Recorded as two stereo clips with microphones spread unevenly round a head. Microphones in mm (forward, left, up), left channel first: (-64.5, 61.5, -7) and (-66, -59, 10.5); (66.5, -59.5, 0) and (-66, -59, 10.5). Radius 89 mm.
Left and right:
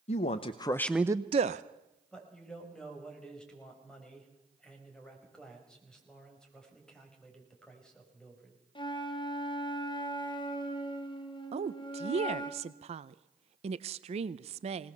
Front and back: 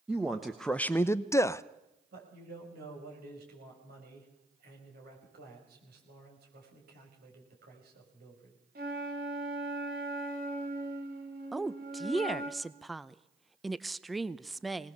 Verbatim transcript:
You want to crush me to death. But you don't know what it is to want money. And in a rapid glance, Miss Lawrence roughly calculated the price of Mildred. Oh dear, said Polly, in extreme dismay.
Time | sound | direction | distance
0.1 | a man speaking | 95° left | 1.0 m
2.1 | a man speaking | 170° left | 5.5 m
8.8 | a flute | 135° left | 2.5 m
11.5 | a woman speaking | 85° right | 0.5 m